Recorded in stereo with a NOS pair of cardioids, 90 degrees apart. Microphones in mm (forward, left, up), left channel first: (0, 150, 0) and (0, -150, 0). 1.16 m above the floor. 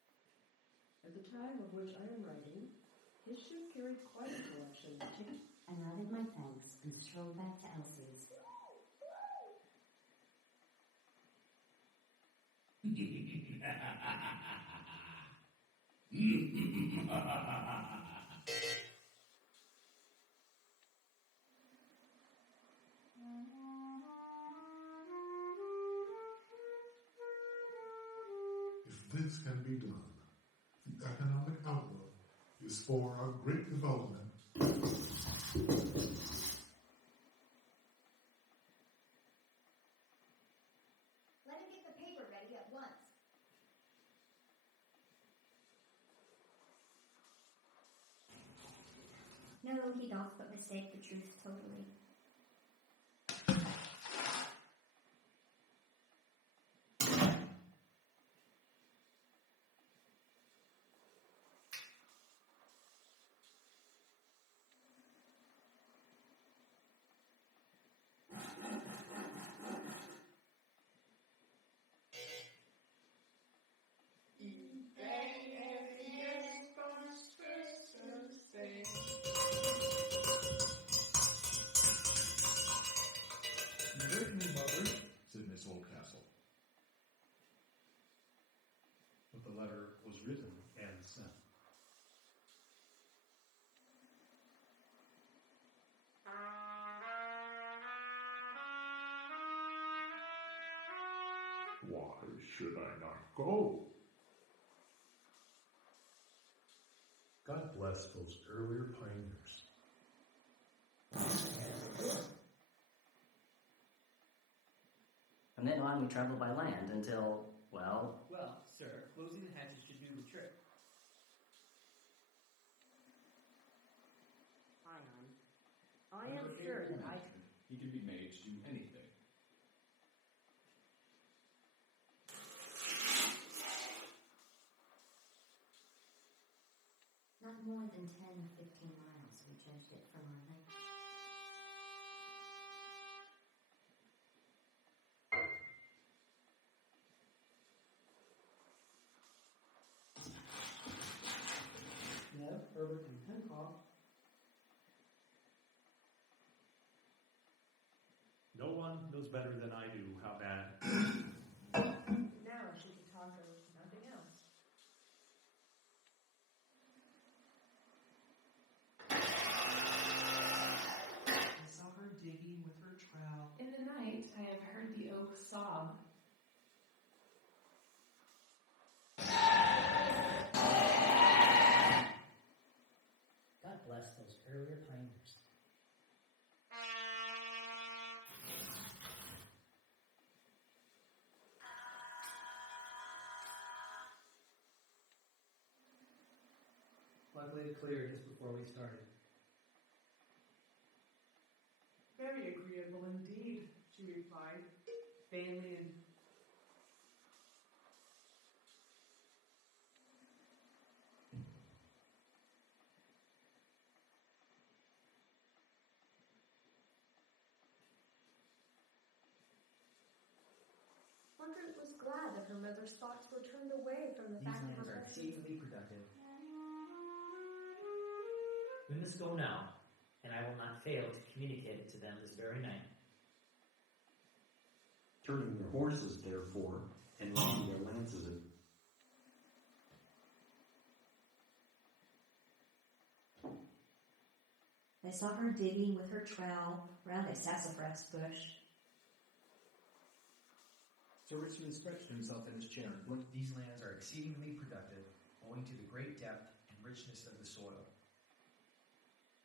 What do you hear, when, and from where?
1.0 s a woman speaking: 55° left, 0.6 m
4.2 s chopping: straight ahead, 1.2 m
5.7 s a woman speaking: 10° right, 1.7 m
8.3 s a bird: straight ahead, 1.6 m
12.8 s laughter: 15° right, 1.2 m
18.5 s a buzzer: straight ahead, 1.0 m
23.1 s a flute: 10° left, 0.7 m
28.9 s a man speaking: 45° left, 1.2 m
34.5 s writing: 5° right, 1.7 m
41.5 s a woman speaking: 50° left, 0.8 m
48.3 s whispering: 20° right, 1.4 m
49.6 s a woman speaking: 25° right, 0.5 m
53.3 s a splash: 65° left, 0.5 m
57.0 s a door slam: 40° right, 0.8 m
61.7 s a finger snap: 55° right, 1.2 m
68.3 s sawing: 5° right, 1.0 m
72.1 s a buzzer: 20° right, 1.1 m
74.4 s singing: 65° right, 0.7 m
78.8 s tapping: straight ahead, 1.8 m
83.9 s a man speaking: 5° left, 0.6 m
89.3 s a man speaking: 15° left, 1.4 m
96.2 s a trumpet: 40° right, 0.7 m
101.8 s a man speaking: 20° right, 0.6 m
107.5 s a man speaking: 10° left, 1.2 m
111.1 s a zipper: 20° right, 0.7 m
115.6 s a man speaking: 55° left, 0.7 m
118.3 s a man speaking: 25° right, 0.8 m
124.8 s a man speaking: 5° right, 0.5 m
126.2 s a man speaking: 60° left, 0.7 m
132.3 s chopping: 70° right, 0.9 m
137.4 s a woman speaking: 45° left, 1.2 m
140.7 s a trumpet: 55° right, 1.2 m
145.3 s a piano: 5° left, 1.8 m
150.2 s crumpling: 15° left, 0.9 m
152.3 s a man speaking: 15° left, 0.8 m
158.5 s a man speaking: 55° right, 0.7 m
160.8 s chopping: straight ahead, 1.8 m
162.3 s a woman speaking: 5° left, 1.6 m
169.0 s a blender: 60° right, 1.4 m
171.6 s a woman speaking: 5° left, 1.6 m
173.6 s a woman speaking: 30° right, 1.3 m
179.2 s a shout: 35° left, 0.5 m
180.5 s a shout: 50° left, 0.6 m
183.6 s a man speaking: 15° left, 1.4 m
186.7 s a trumpet: 30° right, 1.0 m
188.2 s tearing paper: 5° right, 0.6 m
191.6 s singing: 55° left, 0.9 m
197.3 s a man speaking: 40° right, 0.9 m
202.2 s a woman speaking: 65° right, 1.3 m
204.9 s a cowbell: 50° right, 0.8 m
211.3 s a cupboard door: 35° right, 0.8 m
221.4 s a woman speaking: 55° right, 0.9 m
224.4 s a man speaking: 20° left, 0.7 m
226.1 s a flute: 20° right, 0.6 m
228.9 s a man speaking: 25° left, 1.1 m
235.2 s a man speaking: 20° right, 1.5 m
237.3 s a clunk: 60° right, 0.6 m
239.9 s a whoosh: straight ahead, 1.3 m
245.0 s a woman speaking: 65° right, 0.7 m
251.3 s a man speaking: 30° left, 0.6 m
253.3 s a man speaking: straight ahead, 1.7 m